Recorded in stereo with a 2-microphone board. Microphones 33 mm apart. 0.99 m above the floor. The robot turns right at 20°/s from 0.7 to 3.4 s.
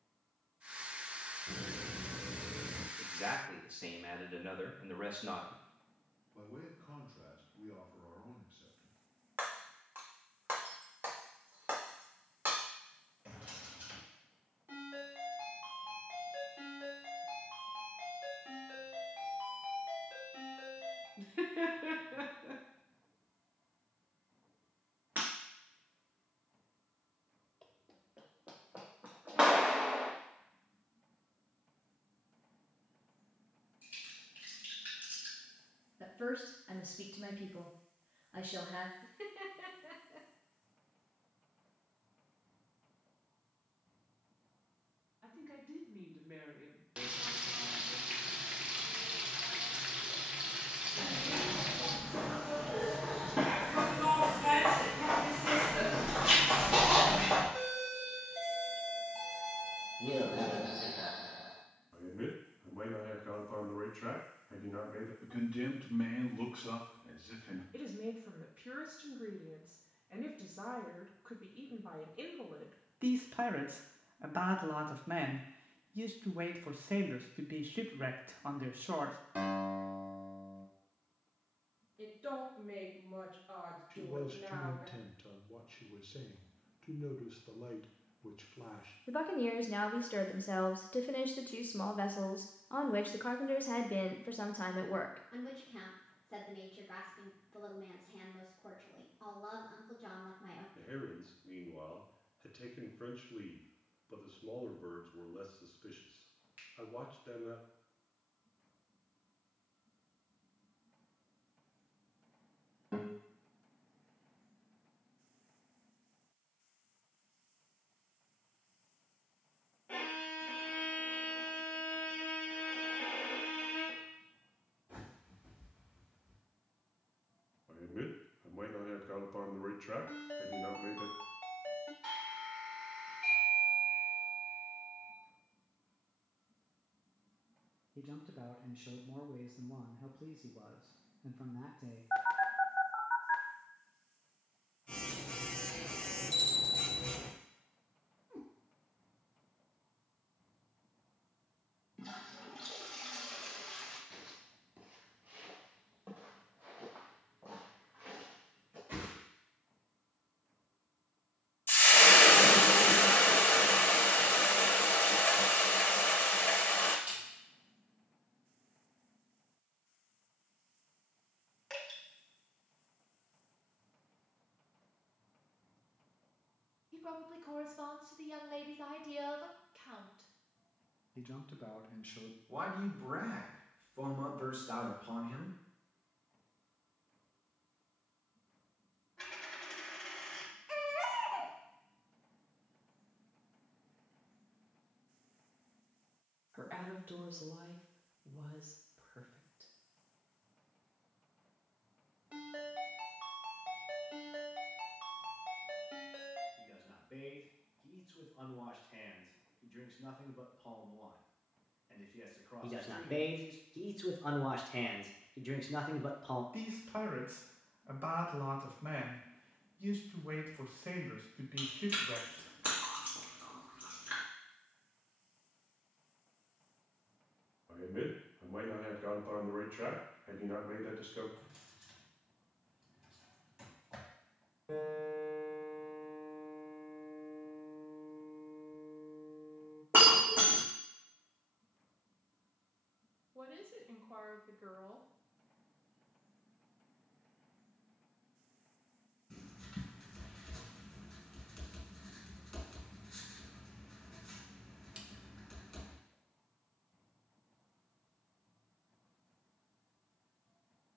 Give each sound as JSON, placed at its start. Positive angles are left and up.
{"t": 1.5, "sound": "footsteps", "side_deg": -10, "distance_m": 1.3}
{"t": 3.0, "sound": "a man speaking", "side_deg": -50, "distance_m": 1.0}
{"t": 6.3, "sound": "a man speaking", "side_deg": -45, "distance_m": 2.5}
{"t": 9.4, "sound": "breaking glass", "side_deg": -75, "distance_m": 0.8}
{"t": 13.2, "sound": "a drawer", "side_deg": -50, "distance_m": 1.5}
{"t": 14.7, "sound": "a ringtone", "side_deg": -80, "distance_m": 2.0}
{"t": 21.2, "sound": "laughter", "side_deg": -50, "distance_m": 1.2}
{"t": 25.1, "sound": "breaking glass", "side_deg": -60, "distance_m": 1.9}
{"t": 27.6, "sound": "running footsteps", "side_deg": 15, "distance_m": 1.0}
{"t": 29.4, "sound": "a clap", "side_deg": -25, "distance_m": 1.0}
{"t": 33.8, "sound": "a crack", "side_deg": -70, "distance_m": 2.5}
{"t": 36.0, "sound": "a woman speaking", "side_deg": -70, "distance_m": 1.8}
{"t": 39.0, "sound": "laughter", "side_deg": -55, "distance_m": 1.1}
{"t": 45.2, "sound": "a woman speaking", "side_deg": -55, "distance_m": 1.8}
{"t": 47.0, "sound": "frying", "side_deg": -35, "distance_m": 0.5}
{"t": 51.0, "sound": "a zipper", "side_deg": -25, "distance_m": 1.4}
{"t": 57.5, "sound": "a doorbell", "side_deg": -10, "distance_m": 0.9}
{"t": 61.9, "sound": "a man speaking", "side_deg": 5, "distance_m": 2.5}
{"t": 65.2, "sound": "a man speaking", "side_deg": -40, "distance_m": 1.6}
{"t": 67.7, "sound": "a woman speaking", "side_deg": -40, "distance_m": 1.3}
{"t": 73.0, "sound": "a man speaking", "side_deg": -65, "distance_m": 0.6}
{"t": 79.3, "sound": "a guitar", "side_deg": -55, "distance_m": 1.4}
{"t": 82.0, "sound": "a woman speaking", "side_deg": -35, "distance_m": 2.0}
{"t": 83.9, "sound": "a man speaking", "side_deg": 20, "distance_m": 0.6}
{"t": 89.1, "sound": "a woman speaking", "side_deg": 55, "distance_m": 0.5}
{"t": 95.3, "sound": "a woman speaking", "side_deg": 10, "distance_m": 1.0}
{"t": 100.8, "sound": "a man speaking", "side_deg": 30, "distance_m": 1.5}
{"t": 106.6, "sound": "a finger snap", "side_deg": -55, "distance_m": 1.2}
{"t": 112.9, "sound": "a guitar", "side_deg": -35, "distance_m": 2.5}
{"t": 119.9, "sound": "a violin", "side_deg": 55, "distance_m": 0.7}
{"t": 124.9, "sound": "a bird", "side_deg": -65, "distance_m": 2.0}
{"t": 127.7, "sound": "a man speaking", "side_deg": -5, "distance_m": 0.8}
{"t": 130.1, "sound": "a ringtone", "side_deg": 75, "distance_m": 0.6}
{"t": 132.0, "sound": "a doorbell", "side_deg": -20, "distance_m": 2.0}
{"t": 137.9, "sound": "a man speaking", "side_deg": -35, "distance_m": 0.6}
{"t": 142.1, "sound": "a phone buzzing", "side_deg": 30, "distance_m": 0.5}
{"t": 146.3, "sound": "a bell", "side_deg": 35, "distance_m": 0.8}
{"t": 148.3, "sound": "a cat meowing", "side_deg": -55, "distance_m": 1.7}
{"t": 152.0, "sound": "a toilet flushing", "side_deg": 15, "distance_m": 0.8}
{"t": 154.1, "sound": "footsteps", "side_deg": -15, "distance_m": 1.0}
{"t": 158.9, "sound": "a whoosh", "side_deg": -80, "distance_m": 1.1}
{"t": 161.7, "sound": "frying", "side_deg": 75, "distance_m": 0.5}
{"t": 167.1, "sound": "a snare drum", "side_deg": -45, "distance_m": 1.8}
{"t": 171.7, "sound": "dripping", "side_deg": 5, "distance_m": 1.3}
{"t": 176.9, "sound": "a woman speaking", "side_deg": -20, "distance_m": 1.2}
{"t": 181.2, "sound": "a man speaking", "side_deg": 50, "distance_m": 0.7}
{"t": 182.5, "sound": "a man speaking", "side_deg": -70, "distance_m": 1.7}
{"t": 189.2, "sound": "a dropped coin", "side_deg": 10, "distance_m": 1.5}
{"t": 190.7, "sound": "a baby crying", "side_deg": -15, "distance_m": 0.7}
{"t": 196.5, "sound": "a woman speaking", "side_deg": -65, "distance_m": 1.0}
{"t": 202.3, "sound": "a ringtone", "side_deg": -50, "distance_m": 0.8}
{"t": 206.6, "sound": "a man speaking", "side_deg": 0, "distance_m": 1.9}
{"t": 212.6, "sound": "a man speaking", "side_deg": -5, "distance_m": 0.6}
{"t": 216.5, "sound": "a man speaking", "side_deg": -75, "distance_m": 1.3}
{"t": 221.6, "sound": "chewing", "side_deg": -55, "distance_m": 1.5}
{"t": 227.7, "sound": "a man speaking", "side_deg": -70, "distance_m": 2.0}
{"t": 231.4, "sound": "a drawer", "side_deg": -20, "distance_m": 1.4}
{"t": 234.7, "sound": "a piano", "side_deg": -30, "distance_m": 0.8}
{"t": 239.9, "sound": "breaking glass", "side_deg": -55, "distance_m": 2.5}
{"t": 243.3, "sound": "a woman speaking", "side_deg": -70, "distance_m": 1.2}
{"t": 249.3, "sound": "writing", "side_deg": 10, "distance_m": 1.8}
{"t": 255.0, "sound": "a snare drum", "side_deg": -35, "distance_m": 0.5}